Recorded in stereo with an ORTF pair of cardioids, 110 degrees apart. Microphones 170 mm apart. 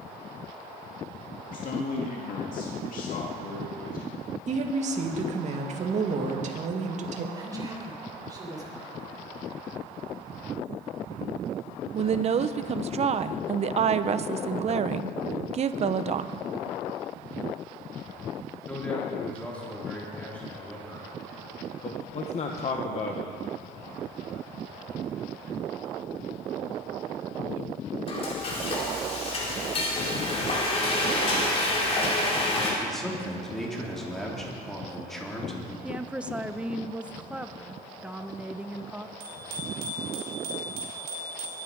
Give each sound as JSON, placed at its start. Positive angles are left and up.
{"t": 1.5, "sound": "a man speaking", "azimuth_deg": 55, "distance_m": 2.0}
{"t": 4.5, "sound": "a woman speaking", "azimuth_deg": -45, "distance_m": 2.0}
{"t": 7.4, "sound": "a woman speaking", "azimuth_deg": -20, "distance_m": 4.5}
{"t": 11.9, "sound": "a woman speaking", "azimuth_deg": -40, "distance_m": 0.8}
{"t": 18.7, "sound": "a man speaking", "azimuth_deg": 10, "distance_m": 4.0}
{"t": 21.8, "sound": "a man speaking", "azimuth_deg": 45, "distance_m": 1.3}
{"t": 28.1, "sound": "frying", "azimuth_deg": 35, "distance_m": 5.0}
{"t": 32.8, "sound": "a man speaking", "azimuth_deg": 0, "distance_m": 3.0}
{"t": 35.8, "sound": "a woman speaking", "azimuth_deg": -5, "distance_m": 0.7}
{"t": 39.2, "sound": "a bicycle bell", "azimuth_deg": -70, "distance_m": 5.5}